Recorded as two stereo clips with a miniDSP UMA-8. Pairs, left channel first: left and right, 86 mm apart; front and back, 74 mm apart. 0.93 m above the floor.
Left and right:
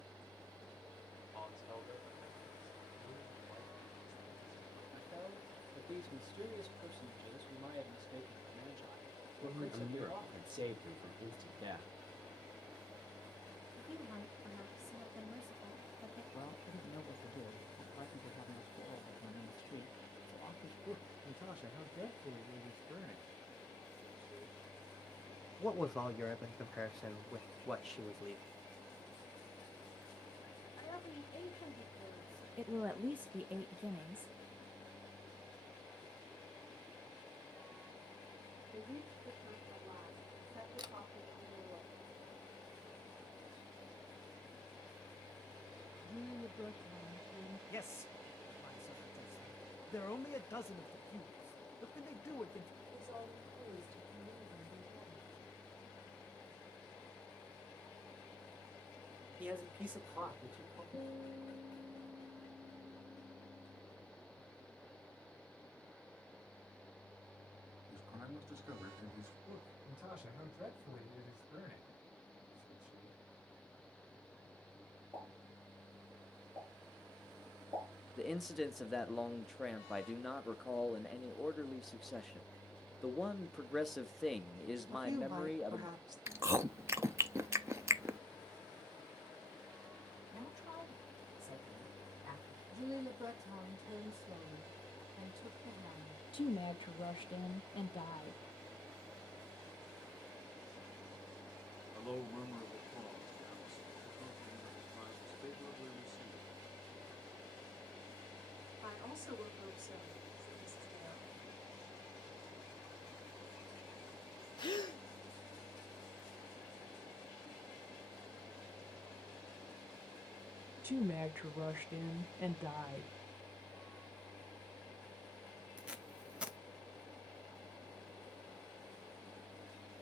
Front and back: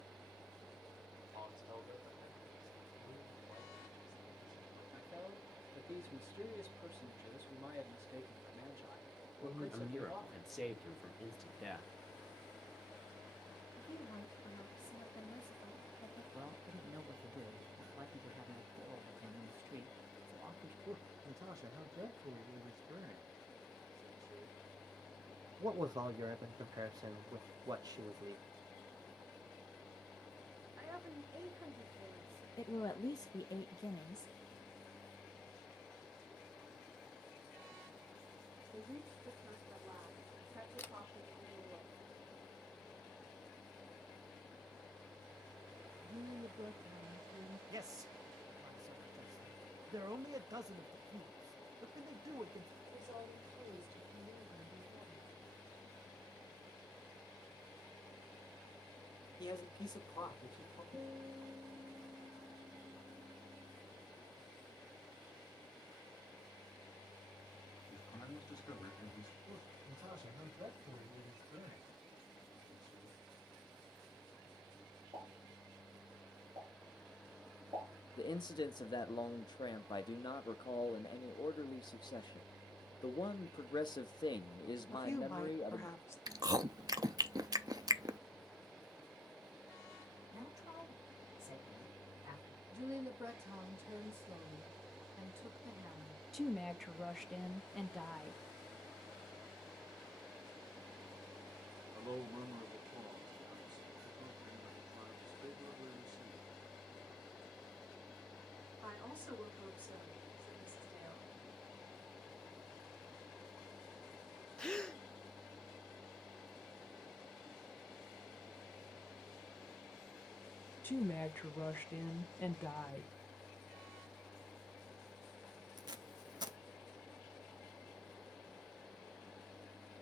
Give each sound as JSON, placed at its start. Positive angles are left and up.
{"t": 1.3, "sound": "a man speaking", "azimuth_deg": -170, "distance_m": 2.5}
{"t": 4.9, "sound": "a man speaking", "azimuth_deg": -130, "distance_m": 2.0}
{"t": 9.4, "sound": "a man speaking", "azimuth_deg": -90, "distance_m": 1.5}
{"t": 13.8, "sound": "a woman speaking", "azimuth_deg": -30, "distance_m": 1.3}
{"t": 16.3, "sound": "a man speaking", "azimuth_deg": 125, "distance_m": 0.9}
{"t": 20.9, "sound": "a man speaking", "azimuth_deg": -160, "distance_m": 0.8}
{"t": 25.6, "sound": "a man speaking", "azimuth_deg": 175, "distance_m": 0.6}
{"t": 30.8, "sound": "a woman speaking", "azimuth_deg": 120, "distance_m": 1.2}
{"t": 32.6, "sound": "a woman speaking", "azimuth_deg": -25, "distance_m": 0.6}
{"t": 38.7, "sound": "a woman speaking", "azimuth_deg": -125, "distance_m": 1.8}
{"t": 40.8, "sound": "a camera shutter", "azimuth_deg": -60, "distance_m": 0.7}
{"t": 46.0, "sound": "a woman speaking", "azimuth_deg": 175, "distance_m": 0.6}
{"t": 47.7, "sound": "a man speaking", "azimuth_deg": 150, "distance_m": 0.9}
{"t": 52.9, "sound": "a woman speaking", "azimuth_deg": -140, "distance_m": 6.0}
{"t": 59.4, "sound": "a man speaking", "azimuth_deg": -20, "distance_m": 1.3}
{"t": 60.9, "sound": "a guitar", "azimuth_deg": -150, "distance_m": 6.0}
{"t": 67.9, "sound": "a man speaking", "azimuth_deg": -35, "distance_m": 2.0}
{"t": 69.5, "sound": "a man speaking", "azimuth_deg": -170, "distance_m": 4.0}
{"t": 75.1, "sound": "a pop", "azimuth_deg": -150, "distance_m": 3.5}
{"t": 78.2, "sound": "a man speaking", "azimuth_deg": 0, "distance_m": 0.8}
{"t": 84.9, "sound": "a woman speaking", "azimuth_deg": -50, "distance_m": 1.2}
{"t": 86.3, "sound": "chewing", "azimuth_deg": -145, "distance_m": 0.5}
{"t": 90.3, "sound": "a woman speaking", "azimuth_deg": -135, "distance_m": 6.5}
{"t": 92.7, "sound": "a woman speaking", "azimuth_deg": -130, "distance_m": 1.5}
{"t": 96.3, "sound": "a woman speaking", "azimuth_deg": 90, "distance_m": 0.9}
{"t": 101.9, "sound": "a man speaking", "azimuth_deg": -175, "distance_m": 1.4}
{"t": 108.8, "sound": "a woman speaking", "azimuth_deg": -115, "distance_m": 3.5}
{"t": 114.6, "sound": "a gasp", "azimuth_deg": 75, "distance_m": 0.5}
{"t": 120.8, "sound": "a woman speaking", "azimuth_deg": -45, "distance_m": 0.7}
{"t": 125.8, "sound": "tape being pulled", "azimuth_deg": -165, "distance_m": 0.7}